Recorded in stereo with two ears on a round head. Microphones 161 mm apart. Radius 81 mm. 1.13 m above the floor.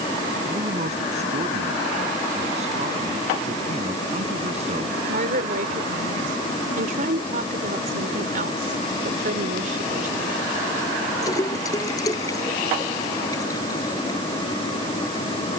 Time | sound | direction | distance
0.5 | a man speaking | 40° right (ahead or behind) | ?
5.1 | a woman speaking | 50° right (ahead or behind) | ?
11.2 | a splash | 20° left (ahead or behind) | ?